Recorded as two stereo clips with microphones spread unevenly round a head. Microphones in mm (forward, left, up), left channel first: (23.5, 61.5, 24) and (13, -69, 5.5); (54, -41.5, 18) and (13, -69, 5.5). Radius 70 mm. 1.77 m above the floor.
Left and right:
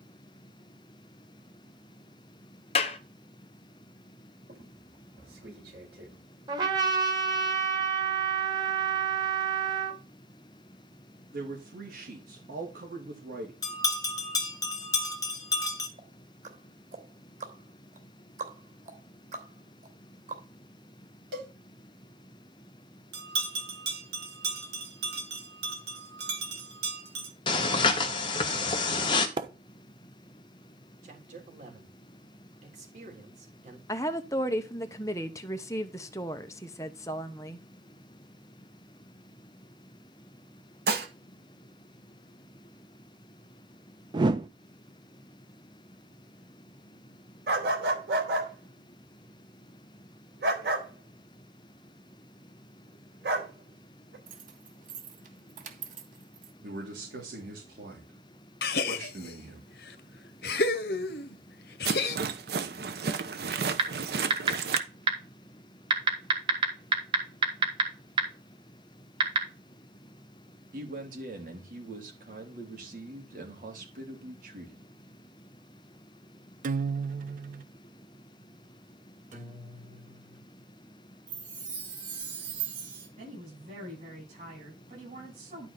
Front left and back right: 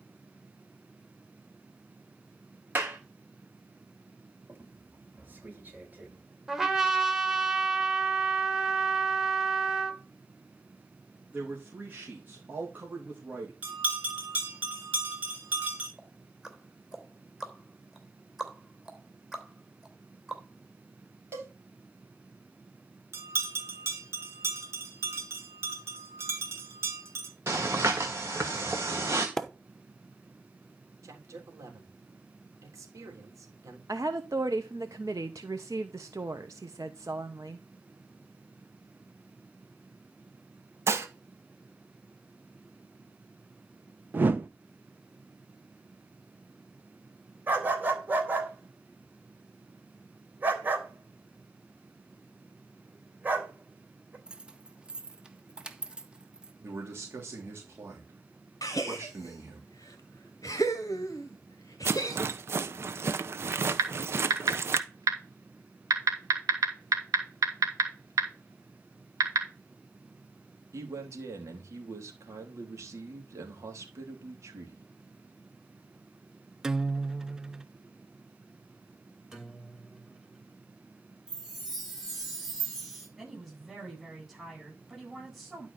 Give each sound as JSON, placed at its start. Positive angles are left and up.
{"t": 2.8, "sound": "a clap", "azimuth_deg": 135, "distance_m": 0.9}
{"t": 4.5, "sound": "a squeak", "azimuth_deg": -90, "distance_m": 6.0}
{"t": 6.5, "sound": "a trumpet", "azimuth_deg": -50, "distance_m": 1.6}
{"t": 11.3, "sound": "a man speaking", "azimuth_deg": -90, "distance_m": 3.0}
{"t": 13.6, "sound": "a bell", "azimuth_deg": 135, "distance_m": 1.4}
{"t": 16.0, "sound": "ticking", "azimuth_deg": -65, "distance_m": 3.0}
{"t": 21.3, "sound": "a cowbell", "azimuth_deg": -105, "distance_m": 3.5}
{"t": 23.1, "sound": "a bell", "azimuth_deg": -110, "distance_m": 2.5}
{"t": 27.5, "sound": "breathing", "azimuth_deg": 145, "distance_m": 1.2}
{"t": 29.4, "sound": "a splash", "azimuth_deg": -40, "distance_m": 1.0}
{"t": 31.0, "sound": "a man speaking", "azimuth_deg": -135, "distance_m": 3.5}
{"t": 33.9, "sound": "a woman speaking", "azimuth_deg": 150, "distance_m": 0.9}
{"t": 40.9, "sound": "dishes clattering", "azimuth_deg": -120, "distance_m": 1.5}
{"t": 44.1, "sound": "a whoosh", "azimuth_deg": -125, "distance_m": 0.8}
{"t": 47.5, "sound": "a dog barking", "azimuth_deg": -90, "distance_m": 3.5}
{"t": 54.3, "sound": "keys jangling", "azimuth_deg": -70, "distance_m": 1.5}
{"t": 56.6, "sound": "a man speaking", "azimuth_deg": -105, "distance_m": 3.5}
{"t": 58.6, "sound": "a gasp", "azimuth_deg": 85, "distance_m": 1.1}
{"t": 61.9, "sound": "a rattle", "azimuth_deg": -110, "distance_m": 1.0}
{"t": 63.8, "sound": "typing on a keyboard", "azimuth_deg": -155, "distance_m": 2.0}
{"t": 70.7, "sound": "a man speaking", "azimuth_deg": -130, "distance_m": 3.5}
{"t": 76.6, "sound": "a guitar", "azimuth_deg": -65, "distance_m": 0.6}
{"t": 79.3, "sound": "a guitar", "azimuth_deg": -60, "distance_m": 3.0}
{"t": 81.3, "sound": "a chime", "azimuth_deg": -60, "distance_m": 5.5}
{"t": 83.2, "sound": "a woman speaking", "azimuth_deg": -65, "distance_m": 7.5}